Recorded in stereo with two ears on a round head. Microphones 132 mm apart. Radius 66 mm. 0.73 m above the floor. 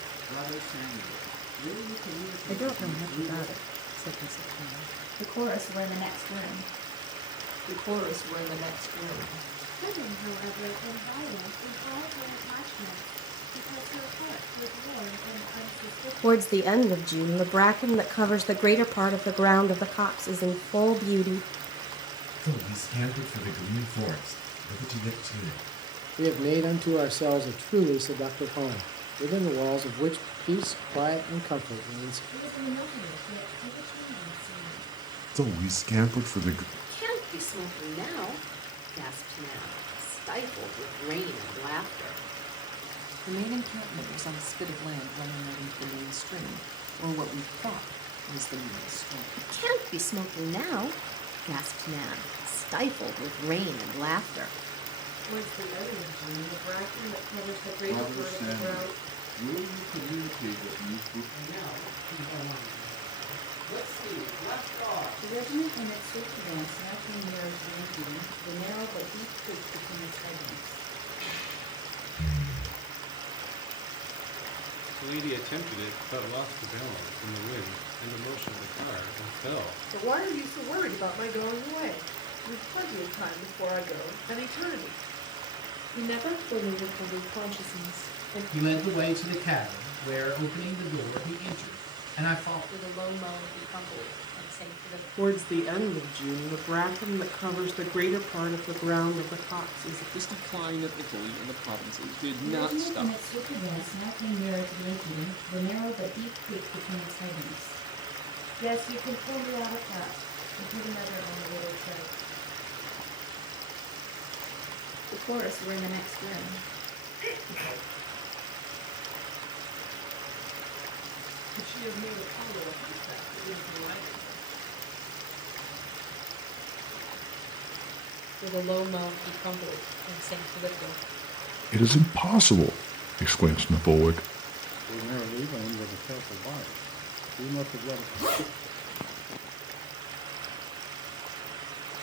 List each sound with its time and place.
0.3 s a man speaking: 65° left (ahead or behind), 4.5 m
2.5 s a woman speaking: 15° left (ahead or behind), 1.1 m
5.2 s a woman speaking: 50° left (ahead or behind), 4.5 m
7.7 s a woman speaking: 35° right (ahead or behind), 1.9 m
9.8 s a woman speaking: 85° left, 8 m
16.2 s a woman speaking: 25° left (ahead or behind), 1.0 m
22.4 s a man speaking: 65° left (ahead or behind), 6.5 m
26.2 s a man speaking: 30° right (ahead or behind), 1.0 m
32.3 s a woman speaking: 65° left (ahead or behind), 6.5 m
35.4 s a man speaking: 20° right (ahead or behind), 0.7 m
36.7 s a woman speaking: 15° left (ahead or behind), 2 m
43.3 s a woman speaking: 30° right (ahead or behind), 1.4 m
49.4 s a woman speaking: 15° right (ahead or behind), 0.9 m
55.3 s a woman speaking: 85° left, 7.5 m
57.9 s a man speaking: 65° left (ahead or behind), 5 m
61.3 s a man speaking: 65° left (ahead or behind), 6 m
65.2 s a woman speaking: 65° left (ahead or behind), 2 m
71.2 s breathing: 80° left, 8 m
75.0 s a man speaking: 60° left (ahead or behind), 1.7 m
79.9 s a woman speaking: 55° left (ahead or behind), 2.5 m
86.0 s a woman speaking: 45° left (ahead or behind), 3 m
88.5 s a man speaking: 60° left (ahead or behind), 5 m
92.7 s a woman speaking: 20° left (ahead or behind), 3 m
95.2 s a woman speaking: 10° left (ahead or behind), 1.3 m
100.1 s a man speaking: 35° right (ahead or behind), 0.9 m
102.4 s a woman speaking: 80° left, 4 m
108.6 s a woman speaking: 65° left (ahead or behind), 6 m
115.1 s a woman speaking: 70° left (ahead or behind), 2.5 m
117.2 s a sneeze: 75° left (ahead or behind), 7.5 m
121.6 s a woman speaking: 80° left, 5.5 m
128.4 s a woman speaking: 60° left (ahead or behind), 3 m
131.7 s a man speaking: 10° left (ahead or behind), 0.5 m
134.9 s a man speaking: 30° left (ahead or behind), 0.8 m
138.1 s a zipper: 60° left (ahead or behind), 3.5 m